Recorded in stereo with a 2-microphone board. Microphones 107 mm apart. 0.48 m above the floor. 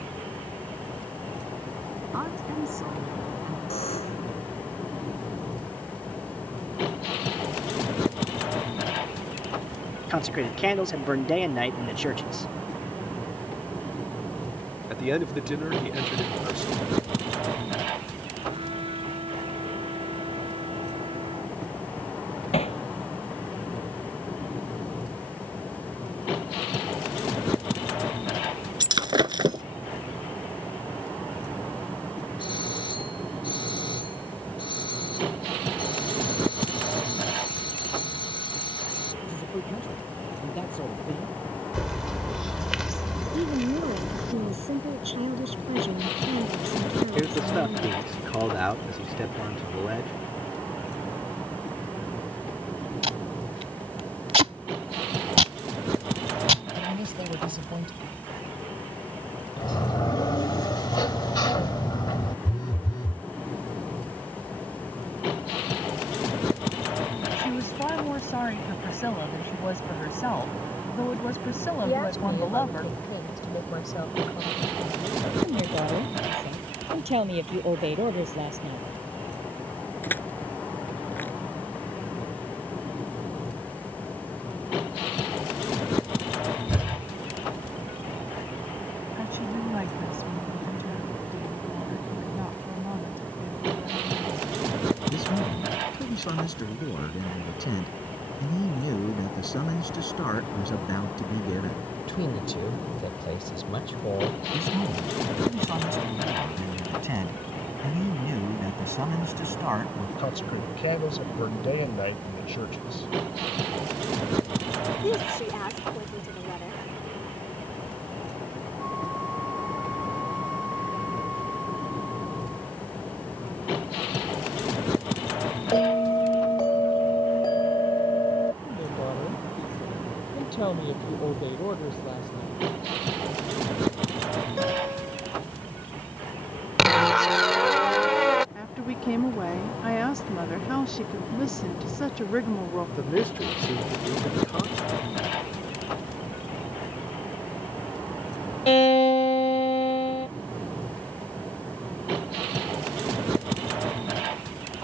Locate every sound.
2.1 s a woman speaking: 25° right (ahead or behind); by 3.6 s 35° right (ahead or behind)
3.7 s a buzzer: 75° left (ahead or behind)
10.1 s a man speaking: 5° left (ahead or behind)
14.9 s a man speaking: 10° right (ahead or behind)
18.4 s a trumpet: 60° right (ahead or behind)
22.5 s hammering: 75° left (ahead or behind)
28.8 s breaking glass: 45° right (ahead or behind)
32.4 s a doorbell: 50° left (ahead or behind)
39.2 s a man speaking: 15° left (ahead or behind)
41.7 s a bird: 5° right (ahead or behind)
43.3 s a woman speaking: 75° right (ahead or behind)
47.1 s a man speaking: 10° right (ahead or behind)
53.0 s tape being pulled: 65° right (ahead or behind)
56.8 s a man speaking: 55° right (ahead or behind)
59.6 s a sliding door: 45° left (ahead or behind)
62.5 s a phone buzzing: 40° left (ahead or behind)
67.4 s a woman speaking: 25° left (ahead or behind)
71.8 s a woman speaking: 35° left (ahead or behind)
75.4 s a woman speaking: 75° right (ahead or behind)
80.0 s crushing: 15° left (ahead or behind)
86.7 s an explosion: 15° right (ahead or behind)
89.2 s a woman speaking: 20° right (ahead or behind)
95.1 s a man speaking: 40° left (ahead or behind)
102.1 s a man speaking: 55° left (ahead or behind)
104.5 s a man speaking: 25° right (ahead or behind)
110.2 s a man speaking: 65° left (ahead or behind)
115.0 s a woman speaking: 25° left (ahead or behind)
118.8 s a flute: 10° right (ahead or behind)
125.7 s a bell: 50° left (ahead or behind)
128.6 s a woman speaking: 45° left (ahead or behind)
134.6 s a guitar: 25° right (ahead or behind)
136.8 s a zipper: centre (ahead or behind)
138.6 s a woman speaking: 5° left (ahead or behind)
143.0 s a man speaking: 15° left (ahead or behind)
148.7 s a violin: 80° left